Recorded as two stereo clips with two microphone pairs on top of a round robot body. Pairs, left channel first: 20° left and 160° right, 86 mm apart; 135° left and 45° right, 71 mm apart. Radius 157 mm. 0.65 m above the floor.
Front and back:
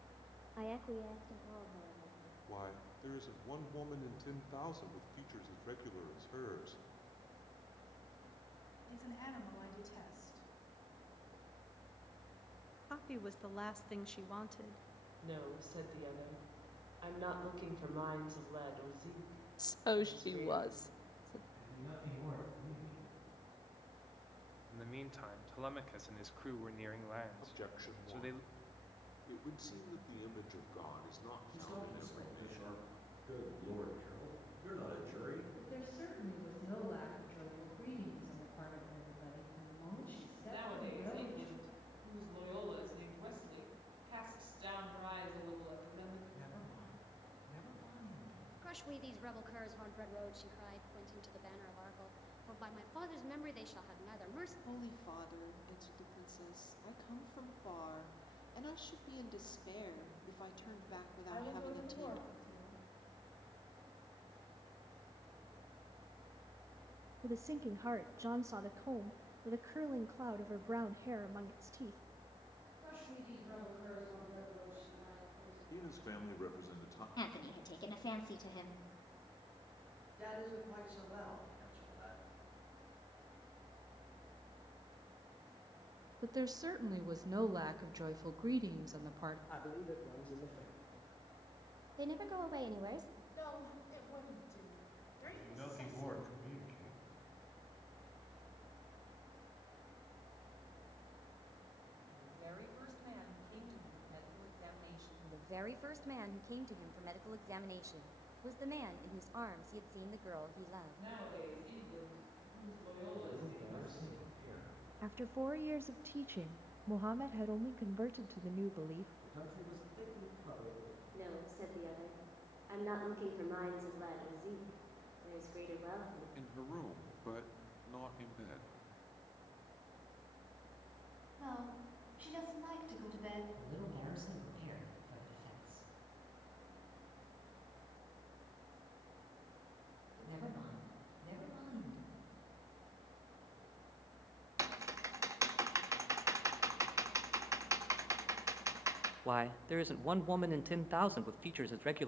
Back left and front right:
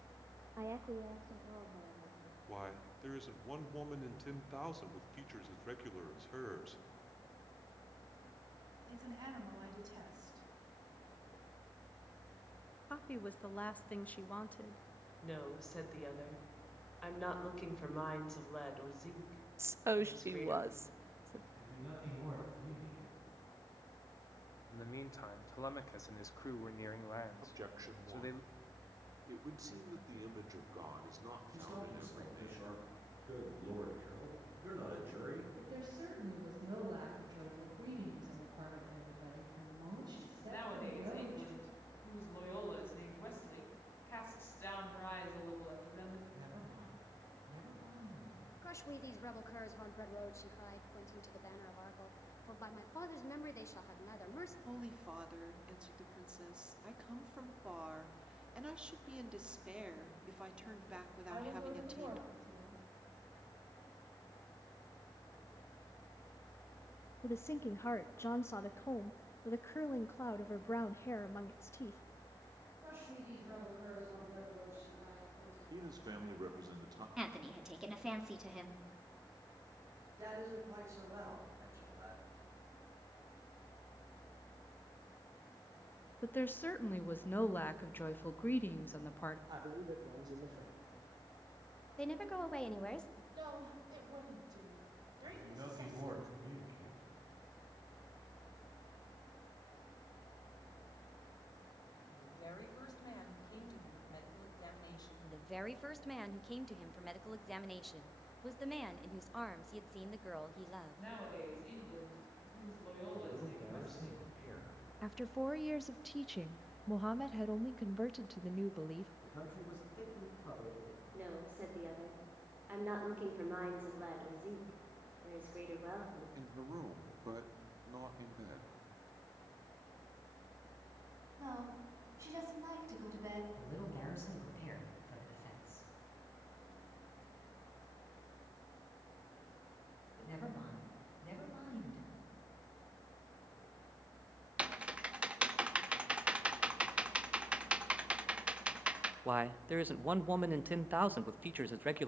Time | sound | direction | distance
0.6 | a woman speaking | 90° right | 0.8 m
2.5 | a man speaking | 50° left | 1.8 m
8.9 | a woman speaking | 25° right | 5.5 m
12.9 | a woman speaking | 95° left | 1.0 m
15.2 | a woman speaking | 140° right | 3.5 m
19.6 | a woman speaking | 5° left | 0.8 m
21.5 | a man speaking | 115° right | 6 m
24.7 | a man speaking | 110° left | 1.2 m
27.4 | a man speaking | 10° right | 2.5 m
31.5 | a man speaking | 100° right | 8.5 m
35.6 | a woman speaking | 50° right | 4.5 m
40.5 | a woman speaking | 165° right | 6.5 m
46.3 | a woman speaking | 55° right | 5.5 m
48.6 | a woman speaking | 110° left | 1.9 m
54.6 | a woman speaking | 35° left | 2 m
61.3 | a woman speaking | 15° right | 5 m
67.2 | a woman speaking | 160° left | 1.0 m
72.8 | a woman speaking | 100° right | 6.5 m
75.7 | a man speaking | 30° right | 2.0 m
77.2 | a woman speaking | 40° left | 2 m
80.2 | a man speaking | 90° right | 6 m
86.2 | a woman speaking | straight behind | 1.5 m
89.5 | a man speaking | 55° right | 2 m
92.0 | a woman speaking | 155° right | 1.7 m
93.3 | a woman speaking | 35° right | 5 m
95.3 | a man speaking | 70° right | 6 m
102.1 | a woman speaking | 155° left | 3.5 m
105.2 | a woman speaking | 145° right | 1.3 m
111.0 | a woman speaking | 145° right | 6 m
113.1 | a man speaking | 140° right | 3 m
115.0 | a woman speaking | 145° right | 0.9 m
119.2 | a man speaking | 165° right | 7 m
121.1 | a woman speaking | 110° right | 3 m
126.3 | a man speaking | 60° right | 1.8 m
131.4 | a woman speaking | 90° right | 5.5 m
133.6 | a man speaking | 170° right | 5.5 m
140.2 | a woman speaking | 155° right | 5.5 m
144.6 | typing on a keyboard | 115° right | 1.2 m
149.2 | a man speaking | 105° right | 0.9 m